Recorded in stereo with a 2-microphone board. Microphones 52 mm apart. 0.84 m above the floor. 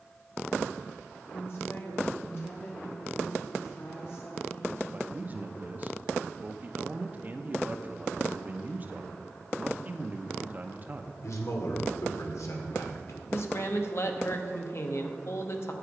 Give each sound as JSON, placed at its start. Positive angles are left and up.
{"t": 1.3, "sound": "a woman speaking", "side_deg": 55, "distance_m": 2.0}
{"t": 4.9, "sound": "a man speaking", "side_deg": -35, "distance_m": 0.9}
{"t": 11.2, "sound": "a man speaking", "side_deg": 75, "distance_m": 2.0}
{"t": 13.3, "sound": "a man speaking", "side_deg": 55, "distance_m": 1.1}